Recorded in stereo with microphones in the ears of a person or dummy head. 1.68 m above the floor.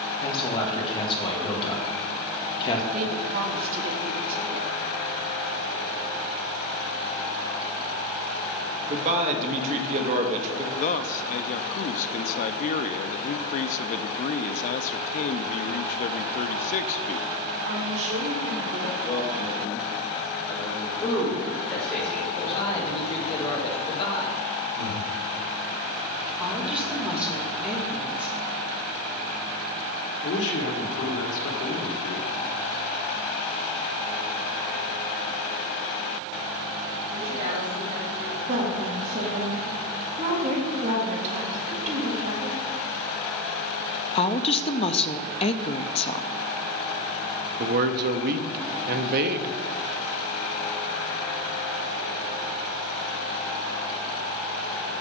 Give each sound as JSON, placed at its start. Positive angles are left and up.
{"t": 0.2, "sound": "a man speaking", "side_deg": 30, "distance_m": 1.8}
{"t": 2.9, "sound": "a woman speaking", "side_deg": -40, "distance_m": 0.8}
{"t": 8.9, "sound": "a man speaking", "side_deg": -40, "distance_m": 1.2}
{"t": 10.8, "sound": "a man speaking", "side_deg": 50, "distance_m": 0.5}
{"t": 17.6, "sound": "a woman speaking", "side_deg": -70, "distance_m": 1.5}
{"t": 19.0, "sound": "a man speaking", "side_deg": 30, "distance_m": 4.0}
{"t": 21.0, "sound": "a man speaking", "side_deg": 10, "distance_m": 3.0}
{"t": 22.4, "sound": "a man speaking", "side_deg": 30, "distance_m": 2.0}
{"t": 24.8, "sound": "breathing", "side_deg": -45, "distance_m": 1.1}
{"t": 26.4, "sound": "a woman speaking", "side_deg": -5, "distance_m": 2.0}
{"t": 30.2, "sound": "a man speaking", "side_deg": 80, "distance_m": 1.6}
{"t": 37.1, "sound": "a woman speaking", "side_deg": -35, "distance_m": 4.0}
{"t": 38.5, "sound": "a woman speaking", "side_deg": -40, "distance_m": 2.0}
{"t": 44.1, "sound": "a woman speaking", "side_deg": 35, "distance_m": 0.5}
{"t": 47.6, "sound": "a man speaking", "side_deg": -55, "distance_m": 0.6}